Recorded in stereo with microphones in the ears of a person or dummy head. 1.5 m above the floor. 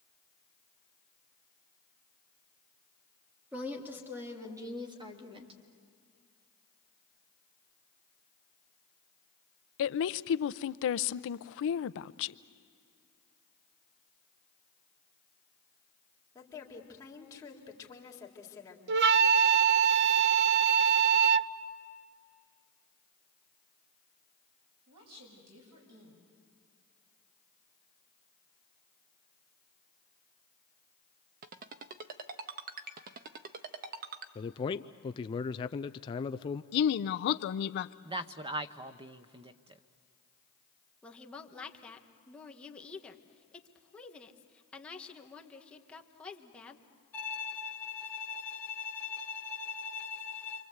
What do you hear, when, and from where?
3.5 s a woman speaking: 10° right (ahead or behind), 3.5 m; by 5.5 s 35° right (ahead or behind), 3 m
9.8 s a woman speaking: 70° left (ahead or behind), 0.7 m
16.4 s a woman speaking: 15° left (ahead or behind), 3.5 m
18.9 s a flute: 60° right (ahead or behind), 0.5 m
24.9 s a woman speaking: 75° right (ahead or behind), 6.5 m
31.4 s a ringtone: 50° right (ahead or behind), 1.1 m
34.4 s a man speaking: 25° left (ahead or behind), 0.5 m
36.7 s a woman speaking: 60° left (ahead or behind), 0.6 m
38.0 s a man speaking: 20° right (ahead or behind), 0.7 m
41.0 s a woman speaking: 5° left (ahead or behind), 1.7 m
47.1 s a violin: 10° left (ahead or behind), 2.5 m